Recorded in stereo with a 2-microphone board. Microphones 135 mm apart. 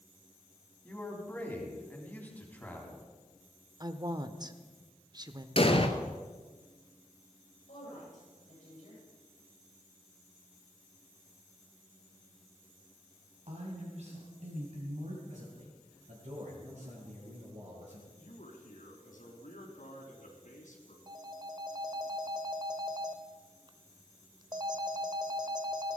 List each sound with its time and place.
0.8 s a man speaking: 10° left (ahead or behind), 3.5 m
3.8 s a woman speaking: 30° right (ahead or behind), 0.9 m
5.6 s an explosion: 45° left (ahead or behind), 1.4 m
7.7 s a woman speaking: 65° left (ahead or behind), 8.5 m
13.5 s a woman speaking: 55° right (ahead or behind), 3 m
15.3 s a man speaking: 70° right (ahead or behind), 6 m
18.2 s a man speaking: 70° left (ahead or behind), 3.5 m
21.1 s a phone ringing: 30° right (ahead or behind), 0.8 m